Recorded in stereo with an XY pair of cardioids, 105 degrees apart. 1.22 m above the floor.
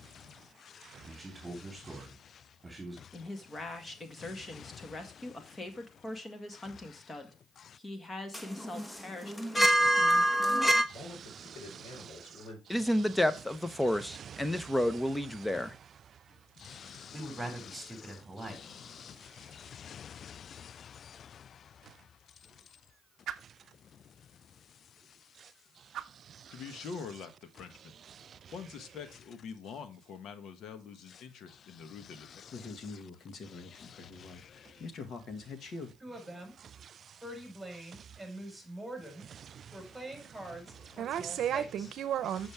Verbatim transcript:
And she told her story. How she was in his rash exertions to rescue a favored portion of his hunting stud, he has himself perished. It is in the depth of the forest, and this road will lead you there. We would rather be stupid and polite. To be sure, laughed the Frenchman. One suspects it will be long before Mademoiselle loses interest in the Rue de l'Effet. With his usual consideration for his wife, Mister Hawkins had shielded two of them. Bertie Blaine and Moose Morden were playing cards. And I say I think you are on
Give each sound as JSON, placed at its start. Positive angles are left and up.
{"t": 1.1, "sound": "a man speaking", "azimuth_deg": -15, "distance_m": 3.5}
{"t": 3.1, "sound": "a woman speaking", "azimuth_deg": 25, "distance_m": 1.9}
{"t": 8.3, "sound": "a chime", "azimuth_deg": 10, "distance_m": 1.1}
{"t": 10.9, "sound": "a man speaking", "azimuth_deg": 70, "distance_m": 4.5}
{"t": 12.7, "sound": "a man speaking", "azimuth_deg": 10, "distance_m": 0.8}
{"t": 17.1, "sound": "a man speaking", "azimuth_deg": -5, "distance_m": 4.5}
{"t": 23.3, "sound": "a whoosh", "azimuth_deg": -70, "distance_m": 0.6}
{"t": 26.5, "sound": "a man speaking", "azimuth_deg": 65, "distance_m": 1.2}
{"t": 32.5, "sound": "a man speaking", "azimuth_deg": 55, "distance_m": 1.7}
{"t": 36.0, "sound": "a woman speaking", "azimuth_deg": -5, "distance_m": 4.5}
{"t": 41.0, "sound": "a woman speaking", "azimuth_deg": -65, "distance_m": 0.8}